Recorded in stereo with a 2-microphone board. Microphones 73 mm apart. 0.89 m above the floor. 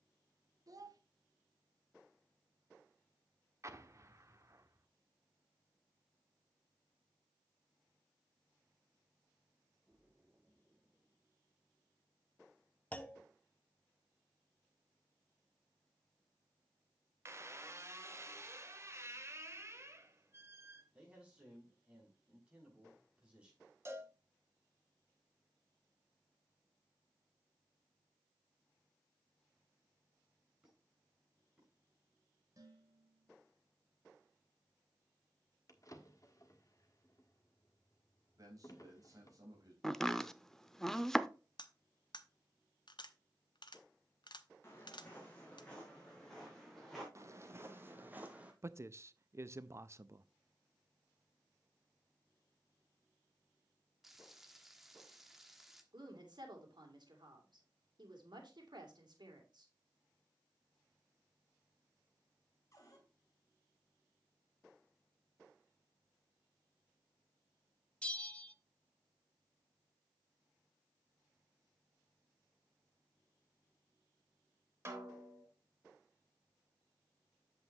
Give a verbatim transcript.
They had assumed an untenable position. Then Spid sent some of his... But this is impossible. Gloom had settled upon Mister Hobbs. He was much depressed in spirits.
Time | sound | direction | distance
0.7 | a child speaking | 50° right (ahead or behind) | 1.0 m
3.6 | an explosion | 40° right (ahead or behind) | 0.8 m
9.9 | a splash | 10° right (ahead or behind) | 2 m
12.9 | a clunk | 20° left (ahead or behind) | 0.8 m
17.2 | a squeak | 40° right (ahead or behind) | 1.1 m
20.9 | a man speaking | 15° right (ahead or behind) | 6.5 m
23.9 | a cowbell | 35° right (ahead or behind) | 1.5 m
30.6 | a squeak | 10° right (ahead or behind) | 7.5 m
32.6 | dishes clattering | 50° right (ahead or behind) | 2.5 m
35.7 | a drawer | 45° left (ahead or behind) | 1.3 m
38.4 | a man speaking | 50° right (ahead or behind) | 4 m
39.8 | chopping | 5° left (ahead or behind) | 0.5 m
41.6 | cutlery clinking | 80° left | 0.7 m
44.6 | footsteps | 30° left (ahead or behind) | 3 m
47.1 | footsteps | 40° right (ahead or behind) | 1.3 m
48.6 | a man speaking | 35° right (ahead or behind) | 0.5 m
54.0 | frying | 5° right (ahead or behind) | 1.2 m
55.9 | a woman speaking | 75° right (ahead or behind) | 2.5 m
62.7 | a cupboard door | 45° left (ahead or behind) | 3 m
68.0 | a bell | 15° left (ahead or behind) | 0.7 m
74.8 | a snare drum | 35° right (ahead or behind) | 2 m